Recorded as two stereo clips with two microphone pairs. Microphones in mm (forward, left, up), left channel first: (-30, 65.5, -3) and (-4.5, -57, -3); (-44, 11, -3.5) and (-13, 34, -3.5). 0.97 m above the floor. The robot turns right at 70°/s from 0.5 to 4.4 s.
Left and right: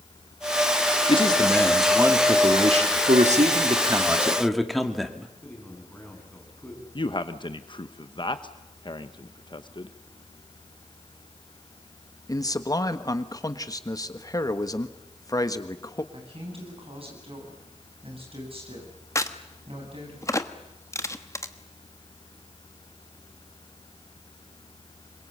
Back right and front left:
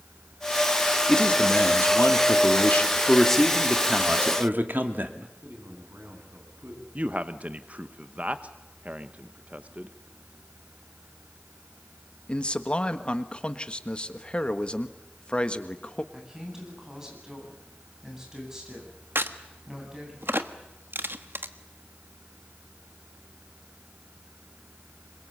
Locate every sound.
1.1 s a man speaking: 140° left, 2.5 m; by 5.3 s 10° left, 2.5 m
5.4 s a man speaking: 20° left, 8 m
7.0 s a man speaking: 70° left, 0.9 m
12.3 s a man speaking: 155° left, 1.4 m
16.1 s a man speaking: 40° right, 9 m
19.1 s a crack: 35° left, 1.3 m